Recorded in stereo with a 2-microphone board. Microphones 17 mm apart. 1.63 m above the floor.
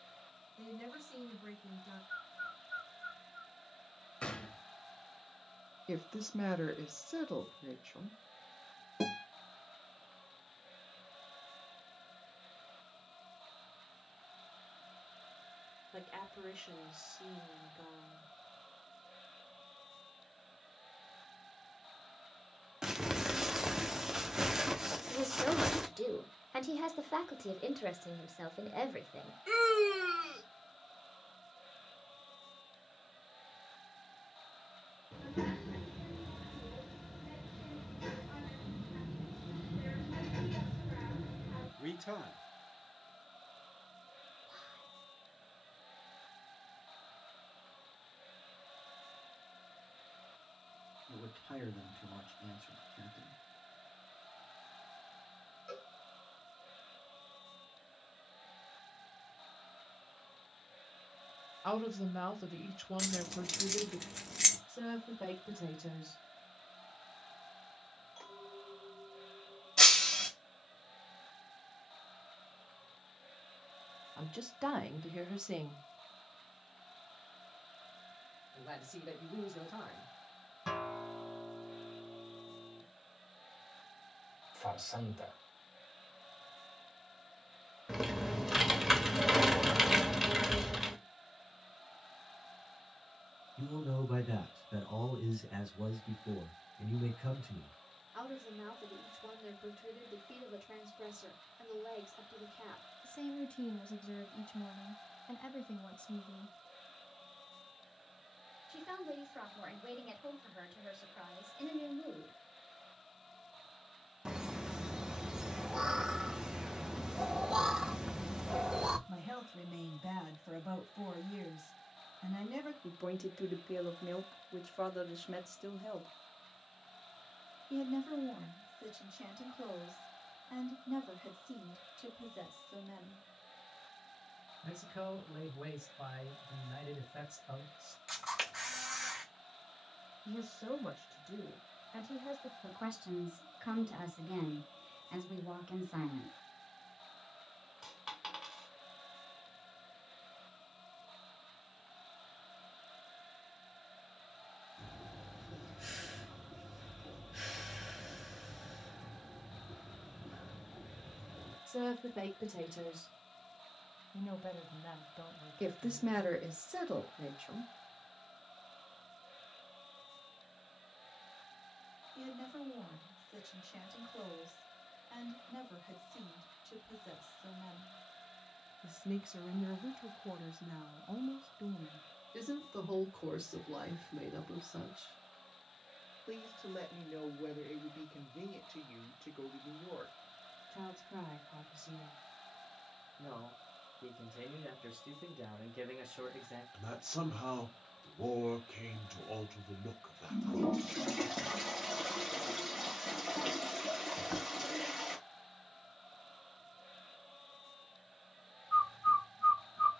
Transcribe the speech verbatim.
They had never seen a breaking duck. If this matter is settled, Rachel. Like apparitions seen and gone. He has so much to do, and he has the faculty of interesting himself in everything. Read time. It would tire them too much answering, Captain. Out of the mouth of each one there protruded the... Serve the baked potatoes. I'm just dying to hear her sing. I'm glad to see that you lose no time. Farsante. You will know by that, that all is as was before, and you may come to me. Out of the mouth of each one there protruded the feet of a transgressor, and the legs up to the calf. The same routine was observed each morning, and everything went smoothly. She found Lady Throckmorton waiting at home for her, to her surprise, in a new mood. My health remained bad for about four years, and I never... He pointed to the pail of milk, which Father de Smet still held. He had never worn such enchanting clothes, and never had seemed to possess so many. Mexico laid waste by the united effects of... He has so much to do, and he has the... The questions come to us again as we walk in silence. Serve the baked potatoes. We know better than that, don't we? If this matter is settled, Rachel. He had never worn such enchanting clothes, and never had seemed to possess so many. The snakes are in their winter quarters now, almost dormant. Isn't the whole course of life made up of such? Please to let me know whether it would be convenient to you to go to New York. A child's cry caught his ear. No, he continued after stooping down and giving a short exam. And that somehow the war came to alter the look of that room.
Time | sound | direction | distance
0.6 | a woman speaking | 10° right (ahead or behind) | 1.8 m
2.1 | a bird | 5° right (ahead or behind) | 0.5 m
4.2 | a gunshot | 75° left (ahead or behind) | 0.5 m
5.9 | a woman speaking | 25° right (ahead or behind) | 0.5 m
9.0 | a guitar | 15° right (ahead or behind) | 1.1 m
15.9 | a woman speaking | 50° right (ahead or behind) | 1.1 m
22.8 | crumpling | 25° right (ahead or behind) | 0.5 m
25.1 | a woman speaking | centre (ahead or behind) | 0.7 m
29.5 | a scream | 45° right (ahead or behind) | 1.1 m
35.1 | a child speaking | centre (ahead or behind) | 0.8 m
41.8 | a man speaking | 20° right (ahead or behind) | 0.6 m
44.5 | whispering | 25° right (ahead or behind) | 0.9 m
51.1 | a man speaking | 45° right (ahead or behind) | 1.5 m
55.7 | a cowbell | 15° left (ahead or behind) | 1.4 m
61.6 | a woman speaking | 5° left (ahead or behind) | 0.8 m
63.0 | keys jangling | 15° right (ahead or behind) | 0.6 m
64.7 | a woman speaking | 65° right (ahead or behind) | 1.3 m
68.2 | a clink | 25° right (ahead or behind) | 1.6 m
69.8 | breaking glass | 30° left (ahead or behind) | 0.8 m
74.2 | a woman speaking | 40° right (ahead or behind) | 0.5 m
78.5 | a man speaking | 15° right (ahead or behind) | 1.3 m
80.7 | a guitar | 5° right (ahead or behind) | 1.7 m
84.5 | a man speaking | 30° right (ahead or behind) | 1.4 m
87.9 | typing on a keyboard | 25° right (ahead or behind) | 0.9 m
93.6 | a man speaking | 55° right (ahead or behind) | 2 m
98.1 | a woman speaking | 35° right (ahead or behind) | 1.6 m
103.0 | a woman speaking | 85° left | 0.5 m
108.7 | a woman speaking | 45° right (ahead or behind) | 1.9 m
114.2 | laughter | 45° right (ahead or behind) | 0.7 m
119.1 | a woman speaking | 15° right (ahead or behind) | 1.8 m
122.8 | a woman speaking | 5° left (ahead or behind) | 0.6 m
127.7 | a woman speaking | 45° right (ahead or behind) | 1.2 m
134.6 | a man speaking | 50° right (ahead or behind) | 2 m
138.1 | a camera shutter | 20° right (ahead or behind) | 2.0 m
140.2 | a woman speaking | 5° right (ahead or behind) | 1.8 m
142.6 | a woman speaking | 80° right | 1.3 m
147.8 | a dropped coin | 25° right (ahead or behind) | 1.8 m
154.8 | breathing | 10° right (ahead or behind) | 2 m
161.7 | a woman speaking | 80° right | 1.1 m
164.1 | a woman speaking | 60° left (ahead or behind) | 0.6 m
165.6 | a woman speaking | 55° right (ahead or behind) | 0.8 m
172.2 | a woman speaking | 15° right (ahead or behind) | 1.7 m
178.8 | a woman speaking | 50° right (ahead or behind) | 0.5 m
182.3 | a woman speaking | 55° right (ahead or behind) | 1.5 m
186.3 | a woman speaking | 15° left (ahead or behind) | 0.8 m
190.7 | a woman speaking | 45° right (ahead or behind) | 1.1 m
193.2 | a man speaking | 45° right (ahead or behind) | 0.7 m
196.7 | a man speaking | 30° right (ahead or behind) | 0.9 m
200.3 | a toilet flushing | 15° right (ahead or behind) | 1.4 m
204.2 | a thud | 15° right (ahead or behind) | 2.5 m
208.7 | a bird | 40° left (ahead or behind) | 0.5 m